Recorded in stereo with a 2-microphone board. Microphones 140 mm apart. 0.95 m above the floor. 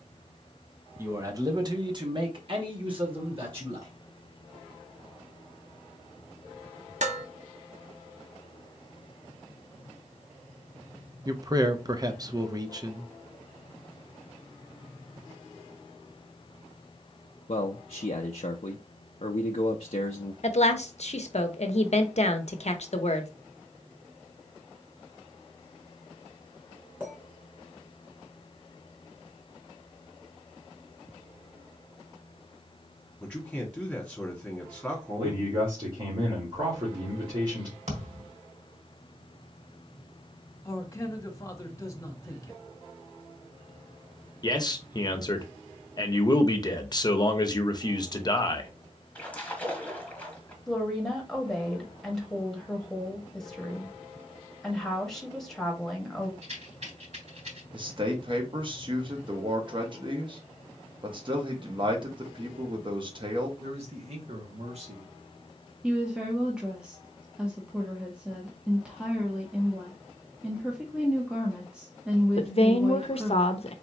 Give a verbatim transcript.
You are at liberty to make any use of them that you like. Your prayer perhaps will reach him. Well, she added sharply, are we to go upstairs and... At last she spoke, and he bent down to catch the words. But you can't do that sort of thing at Stockholm. Lady Augusta came in and proffered the invitation to... Our Canada father does not think it. Yes, he answered, and you will be dead so long as you refuse to die. Florina obeyed and told her whole history, and how she was traveling over. The state papers suited the war tragedies, but still he delighted the people with those tales. There is the anchor of mercy. He was very well dressed, as the porter had said, entirely in black, in perfectly new garments, and with vain were her sobs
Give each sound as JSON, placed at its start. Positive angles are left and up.
{"t": 1.0, "sound": "a man speaking", "side_deg": -20, "distance_m": 0.8}
{"t": 7.0, "sound": "dishes clattering", "side_deg": -70, "distance_m": 0.7}
{"t": 11.2, "sound": "a man speaking", "side_deg": -30, "distance_m": 0.6}
{"t": 17.5, "sound": "a man speaking", "side_deg": 55, "distance_m": 0.5}
{"t": 20.4, "sound": "a woman speaking", "side_deg": 60, "distance_m": 0.8}
{"t": 27.0, "sound": "a clink", "side_deg": -20, "distance_m": 2.0}
{"t": 33.2, "sound": "a man speaking", "side_deg": 5, "distance_m": 1.9}
{"t": 35.2, "sound": "a man speaking", "side_deg": -40, "distance_m": 2.0}
{"t": 37.9, "sound": "a thud", "side_deg": -65, "distance_m": 1.7}
{"t": 40.6, "sound": "a man speaking", "side_deg": 20, "distance_m": 1.1}
{"t": 44.4, "sound": "a man speaking", "side_deg": 35, "distance_m": 0.8}
{"t": 49.1, "sound": "a splash", "side_deg": 10, "distance_m": 1.1}
{"t": 50.7, "sound": "a woman speaking", "side_deg": 5, "distance_m": 1.6}
{"t": 56.4, "sound": "a rattle", "side_deg": -60, "distance_m": 3.5}
{"t": 57.7, "sound": "a man speaking", "side_deg": -40, "distance_m": 1.3}
{"t": 63.6, "sound": "a man speaking", "side_deg": -55, "distance_m": 1.9}
{"t": 65.8, "sound": "a woman speaking", "side_deg": -10, "distance_m": 0.9}
{"t": 72.4, "sound": "a woman speaking", "side_deg": 50, "distance_m": 0.7}